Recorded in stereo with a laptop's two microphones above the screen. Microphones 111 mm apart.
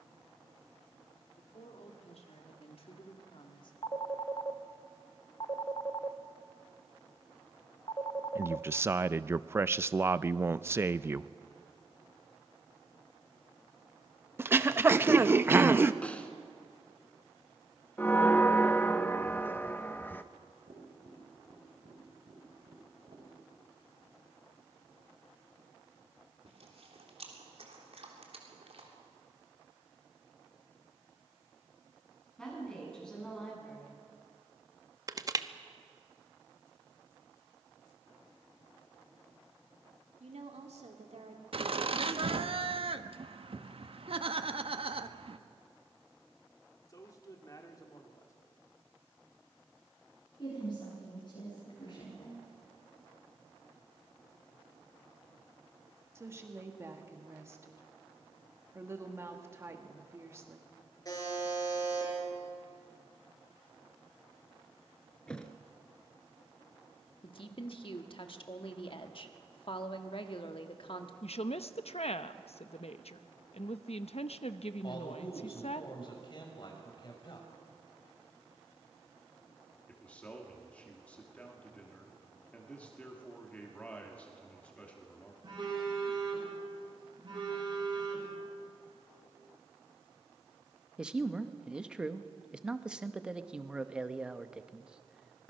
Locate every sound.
1.4 s a woman speaking: 80° left, 2.5 m; by 3.7 s 45° left (ahead or behind), 2.5 m
3.8 s a phone ringing: 45° left (ahead or behind), 0.8 m
8.3 s a man speaking: 20° right (ahead or behind), 0.5 m
14.4 s throat clearing: 20° right (ahead or behind), 0.6 m
16.0 s a snare drum: 10° left (ahead or behind), 1.5 m
18.0 s a bell: 15° left (ahead or behind), 0.5 m
20.7 s tapping: 85° right, 4.5 m
26.4 s chewing: 65° right (ahead or behind), 3.5 m
32.4 s a woman speaking: 10° left (ahead or behind), 10 m
35.1 s crushing: 35° right (ahead or behind), 1.0 m
40.2 s a woman speaking: 80° right, 2 m
41.5 s laughter: 60° right (ahead or behind), 1.3 m
46.9 s a man speaking: 35° left (ahead or behind), 3 m
50.4 s a woman speaking: 45° left (ahead or behind), 9 m
56.1 s a woman speaking: 25° right (ahead or behind), 1.6 m
61.0 s a buzzer: 35° left (ahead or behind), 7.5 m
65.3 s a thud: 10° left (ahead or behind), 1.1 m
67.2 s a woman speaking: 55° left (ahead or behind), 1.8 m
71.2 s a woman speaking: 70° left (ahead or behind), 0.7 m
74.8 s a man speaking: 45° left (ahead or behind), 5.5 m
79.9 s a man speaking: 10° left (ahead or behind), 2.5 m
85.4 s a phone buzzing: 45° right (ahead or behind), 4.5 m
91.0 s a man speaking: 10° right (ahead or behind), 0.7 m